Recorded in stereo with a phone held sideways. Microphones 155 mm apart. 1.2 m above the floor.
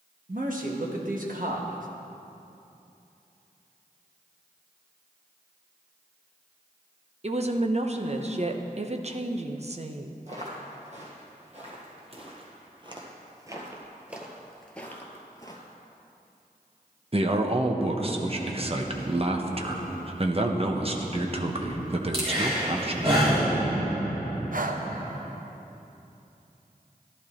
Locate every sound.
0.3 s a man speaking: 60° right (ahead or behind), 1.2 m
7.2 s a woman speaking: 45° right (ahead or behind), 0.6 m
10.3 s footsteps: 50° right (ahead or behind), 2.5 m; by 15.6 s 25° left (ahead or behind), 1.3 m
17.1 s a man speaking: 40° right (ahead or behind), 0.8 m
22.1 s breathing: 35° right (ahead or behind), 3 m
24.5 s breathing: 60° right (ahead or behind), 0.5 m